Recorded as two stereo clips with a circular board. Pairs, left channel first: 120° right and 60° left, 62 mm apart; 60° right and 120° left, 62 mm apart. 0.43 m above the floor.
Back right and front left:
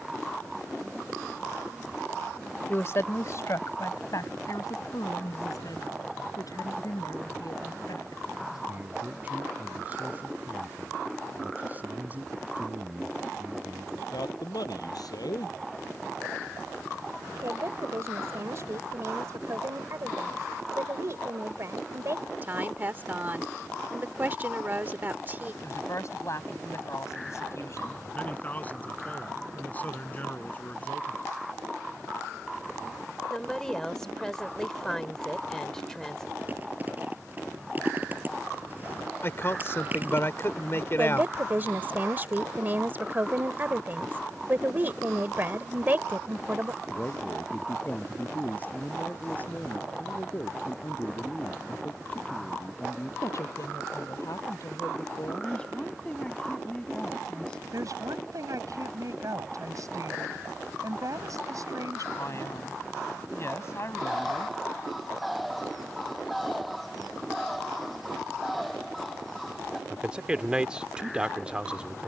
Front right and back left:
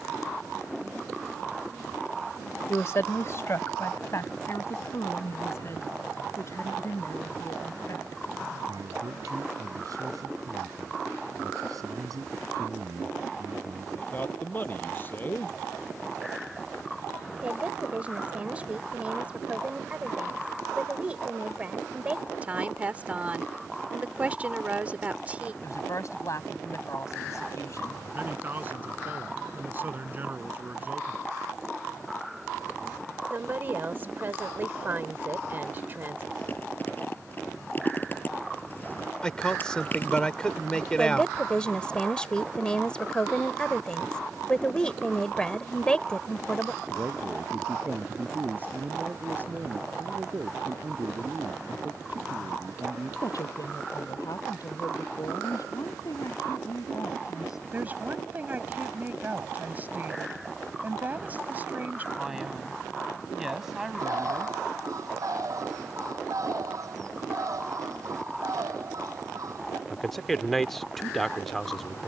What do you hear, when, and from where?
2.7 s a woman speaking: 85° right; by 8.6 s 100° right
8.7 s a man speaking: 120° left
13.9 s a man speaking: 120° right
17.4 s a woman speaking: 60° left
22.4 s a woman speaking: 80° left
25.6 s a woman speaking: 90° right
28.1 s a man speaking: 175° left
33.3 s a woman speaking: 160° left
36.4 s chewing: straight ahead
39.2 s a man speaking: 130° right
41.0 s a woman speaking: 10° left
46.9 s a man speaking: straight behind
53.2 s a woman speaking: 85° right
55.4 s a woman speaking: 45° right
57.7 s a woman speaking: 60° left
62.2 s a man speaking: 160° right
64.0 s a bird: 150° left
69.9 s a man speaking: 20° left